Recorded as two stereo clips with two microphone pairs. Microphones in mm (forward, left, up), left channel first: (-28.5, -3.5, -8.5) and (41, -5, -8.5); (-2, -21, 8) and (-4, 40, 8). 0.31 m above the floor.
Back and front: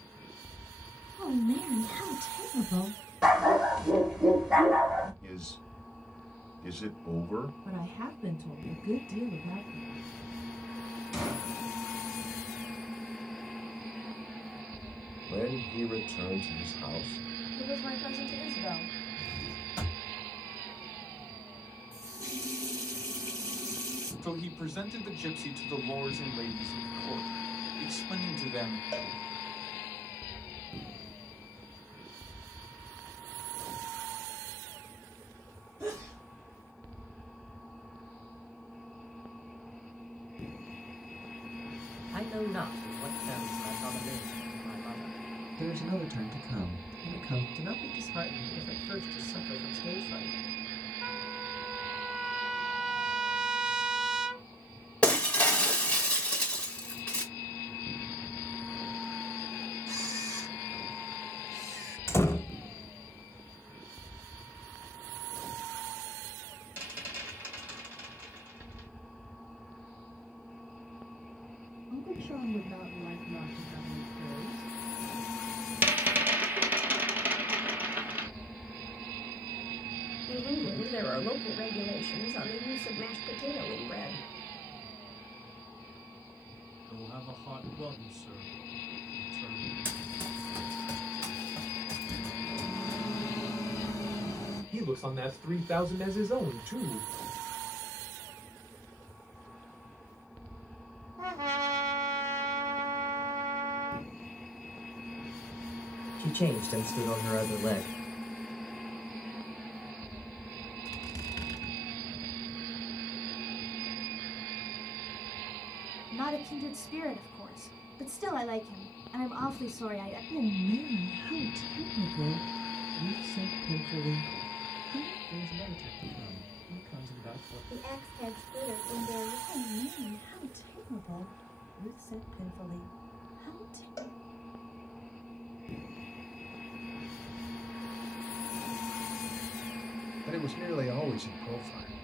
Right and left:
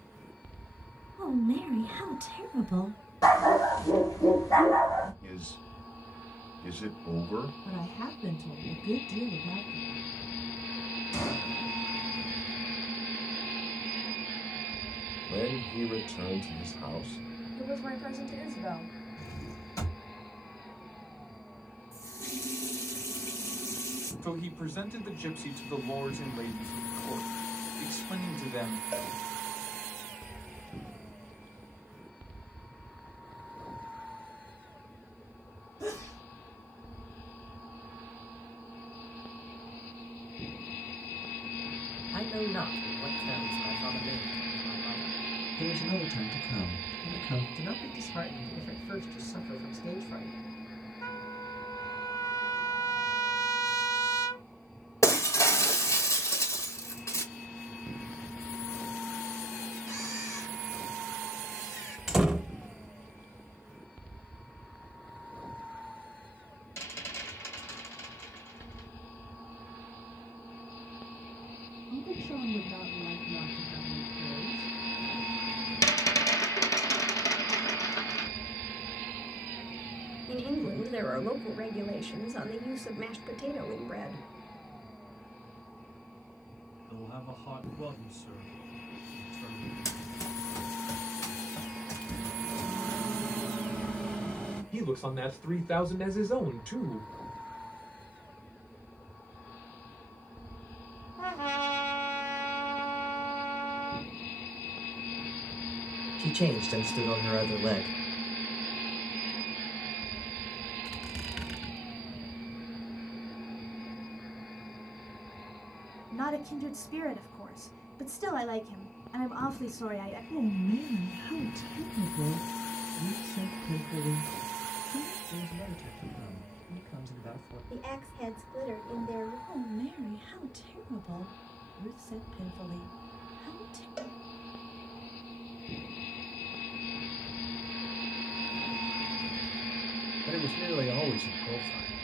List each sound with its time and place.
1.2 s a woman speaking: 50° left, 1.2 m
3.2 s a dog barking: 80° right, 1.8 m
5.2 s a man speaking: 110° right, 1.1 m
7.7 s a woman speaking: 60° right, 3 m
11.1 s a gunshot: 90° right, 1.9 m
15.3 s a man speaking: 145° right, 1.0 m
17.6 s a woman speaking: 170° right, 1.7 m
19.2 s a drawer: 70° right, 4 m
21.9 s a running tap: 45° right, 3 m
24.2 s a man speaking: 80° right, 1.6 m
28.9 s a cowbell: 55° left, 1.1 m
35.8 s a sneeze: 55° right, 3 m
42.1 s a man speaking: 75° right, 0.9 m
45.6 s a man speaking: 50° right, 2 m
47.5 s a man speaking: 60° right, 3.5 m
51.0 s a trumpet: 80° right, 0.5 m
55.0 s breaking glass: 110° right, 1.2 m
59.9 s a camera shutter: 45° right, 3.5 m
62.1 s a door slam: 170° left, 0.7 m
66.8 s a rattle: 60° right, 2.5 m
71.9 s a woman speaking: 65° right, 3 m
75.8 s a rattle: 65° right, 1.0 m
80.3 s a woman speaking: 170° left, 0.9 m
86.9 s a man speaking: 85° right, 2.5 m
89.8 s running footsteps: 65° right, 0.9 m; by 93.0 s 50° right, 3.5 m
92.0 s a microwave: 160° right, 1.1 m
94.7 s a man speaking: 40° right, 1.0 m
101.2 s a trumpet: 40° right, 1.8 m
106.2 s a man speaking: 155° left, 1.0 m
110.8 s a squeak: 175° left, 0.8 m
116.1 s a woman speaking: 85° right, 2.5 m
120.3 s a woman speaking: 55° right, 3.5 m
125.3 s a man speaking: 70° right, 2.5 m
127.7 s a woman speaking: 25° right, 1.2 m
129.5 s a woman speaking: 165° left, 1.2 m
134.0 s a cowbell: 170° left, 0.8 m
140.3 s a man speaking: 75° left, 1.0 m